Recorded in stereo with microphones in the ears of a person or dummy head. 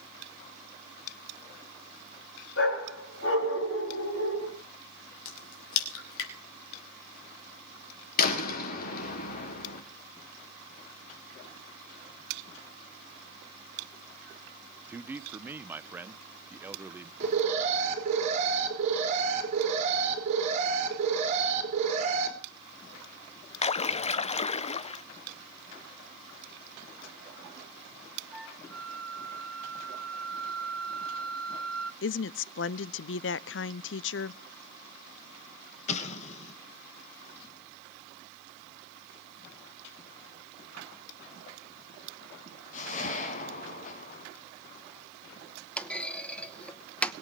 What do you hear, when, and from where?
2.6 s a dog barking: 80° left, 6.5 m
5.2 s a crack: 80° left, 4 m
8.2 s a door slam: 50° left (ahead or behind), 2 m
14.9 s a man speaking: 15° right (ahead or behind), 0.7 m
17.2 s an alarm: 35° right (ahead or behind), 4 m
23.6 s a splash: 35° left (ahead or behind), 0.6 m
28.3 s a flute: centre (ahead or behind), 3.5 m
32.0 s a woman speaking: 55° left (ahead or behind), 0.5 m
35.9 s an explosion: 45° left (ahead or behind), 2 m
42.7 s a whoosh: 55° left (ahead or behind), 3.5 m
45.8 s a clunk: 15° left (ahead or behind), 1.0 m